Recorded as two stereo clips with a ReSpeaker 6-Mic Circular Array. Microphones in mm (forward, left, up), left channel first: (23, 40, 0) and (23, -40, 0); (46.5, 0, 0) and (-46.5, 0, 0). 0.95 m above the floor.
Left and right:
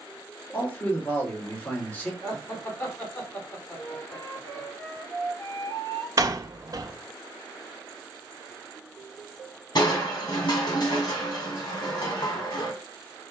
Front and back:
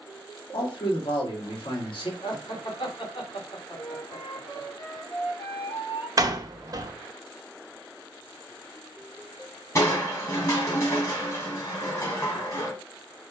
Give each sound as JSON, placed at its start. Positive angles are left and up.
{"t": 0.5, "sound": "a man speaking", "azimuth_deg": 25, "distance_m": 1.7}
{"t": 2.2, "sound": "laughter", "azimuth_deg": 30, "distance_m": 2.0}
{"t": 3.8, "sound": "a flute", "azimuth_deg": 30, "distance_m": 1.7}
{"t": 6.2, "sound": "a door slam", "azimuth_deg": -130, "distance_m": 0.6}
{"t": 9.8, "sound": "crushing", "azimuth_deg": 60, "distance_m": 2.0}